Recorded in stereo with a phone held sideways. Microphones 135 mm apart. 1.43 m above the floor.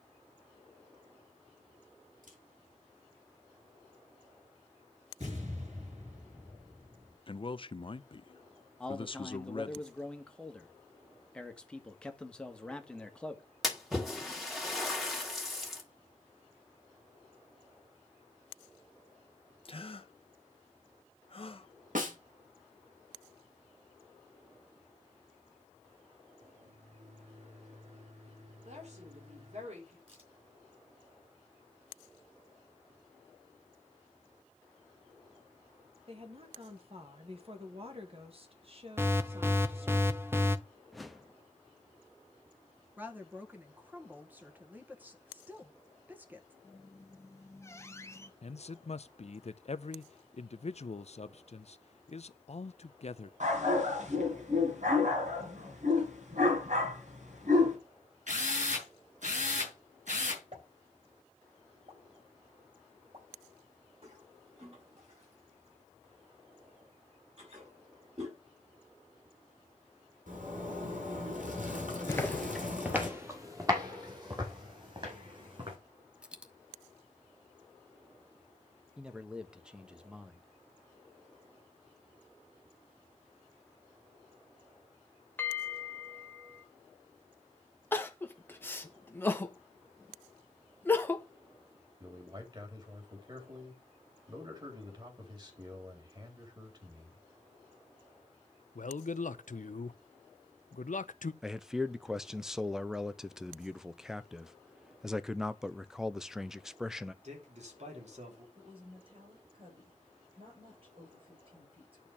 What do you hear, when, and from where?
2.2 s a camera shutter: 80° right, 4 m
5.2 s an explosion: 60° right (ahead or behind), 6.5 m
7.3 s a man speaking: 40° left (ahead or behind), 0.6 m
8.8 s a man speaking: 5° left (ahead or behind), 1.4 m
13.6 s a splash: centre (ahead or behind), 2.5 m
19.6 s a gasp: 45° left (ahead or behind), 1.0 m
21.9 s a snare drum: 80° right, 1.8 m
26.4 s a microwave: 60° right (ahead or behind), 3 m
28.6 s a woman speaking: 55° right (ahead or behind), 4 m
30.1 s a crack: 45° right (ahead or behind), 4.5 m
36.1 s a woman speaking: 45° right (ahead or behind), 2 m
39.0 s an alarm: 20° right (ahead or behind), 0.7 m
40.9 s a whoosh: centre (ahead or behind), 0.8 m
43.0 s a woman speaking: 15° right (ahead or behind), 1.6 m
46.6 s a squeak: 20° left (ahead or behind), 0.8 m
48.4 s a man speaking: 55° left (ahead or behind), 0.6 m
53.4 s a dog barking: 65° right (ahead or behind), 3.5 m
58.3 s a drill: 65° right (ahead or behind), 7 m
60.5 s a pop: 50° right (ahead or behind), 3 m
64.0 s a toilet flushing: 50° right (ahead or behind), 6 m
70.3 s a zipper: 70° right (ahead or behind), 6 m
72.1 s footsteps: 20° left (ahead or behind), 1.6 m; by 75.8 s 40° right (ahead or behind), 6 m
76.2 s a dropped coin: 10° right (ahead or behind), 0.9 m
79.0 s a man speaking: 5° right (ahead or behind), 1.1 m
85.4 s a bell: 15° left (ahead or behind), 1.0 m
87.9 s crying: 15° left (ahead or behind), 1.1 m
92.0 s a man speaking: 35° right (ahead or behind), 3.5 m
98.8 s a man speaking: 75° left (ahead or behind), 0.7 m
101.4 s a man speaking: 5° right (ahead or behind), 0.7 m
107.2 s a man speaking: 60° right (ahead or behind), 3.5 m
108.5 s a woman speaking: 45° right (ahead or behind), 8 m